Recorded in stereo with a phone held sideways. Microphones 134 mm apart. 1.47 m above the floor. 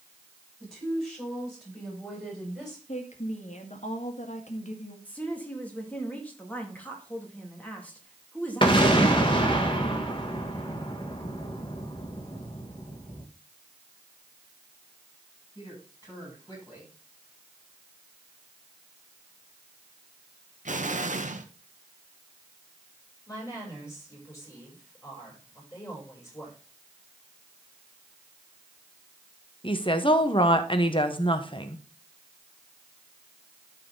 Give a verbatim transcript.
The two shoals to be avoided, and this fake me, and all that I can give you. As soon as he was within reach, the lion caught hold of him and asked, "Who is that?" Peter turned quickly. My manners, you perceive, are what they always were. He says all right, and he does nothing.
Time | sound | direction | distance
0.6 | a woman speaking | 5° left (ahead or behind) | 6.5 m
2.9 | a woman speaking | 65° left (ahead or behind) | 1.8 m
5.0 | a woman speaking | 10° left (ahead or behind) | 2.5 m
8.6 | an explosion | 40° left (ahead or behind) | 1.8 m
15.6 | a man speaking | 25° left (ahead or behind) | 8 m
20.6 | an explosion | 70° right (ahead or behind) | 1.1 m
23.3 | a woman speaking | 20° left (ahead or behind) | 8 m
29.6 | a woman speaking | 40° left (ahead or behind) | 1.1 m